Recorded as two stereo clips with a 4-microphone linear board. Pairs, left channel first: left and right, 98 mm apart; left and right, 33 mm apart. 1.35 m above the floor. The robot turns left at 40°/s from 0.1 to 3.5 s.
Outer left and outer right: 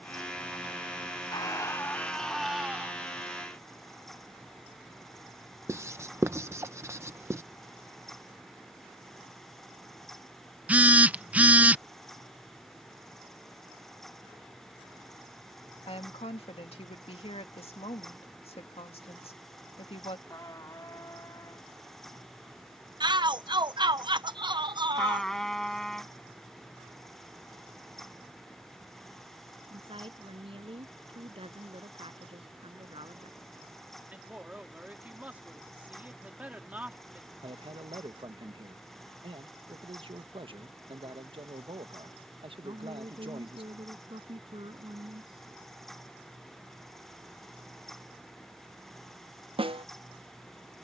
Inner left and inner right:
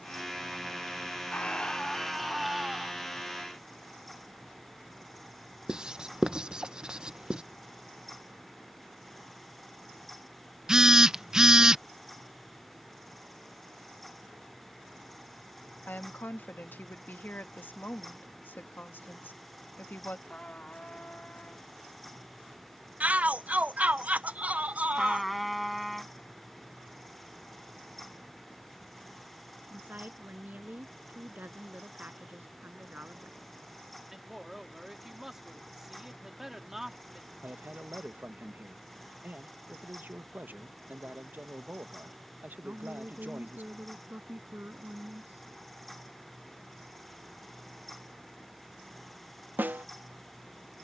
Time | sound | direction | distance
1.3 | a scream | 45° left | ?
5.7 | writing | 30° right (ahead or behind) | ?
10.7 | a phone buzzing | 15° right (ahead or behind) | ?
15.9 | a woman speaking | 85° left | ?
20.3 | a trumpet | 40° left (ahead or behind) | ?
23.0 | a shout | 50° right (ahead or behind) | ?
24.9 | a trumpet | 5° left (ahead or behind) | ?
29.7 | a woman speaking | 70° right (ahead or behind) | ?
34.1 | a woman speaking | 15° right (ahead or behind) | ?
37.4 | a man speaking | 65° right (ahead or behind) | ?
42.6 | a woman speaking | 60° right (ahead or behind) | ?
49.6 | a snare drum | 70° right (ahead or behind) | ?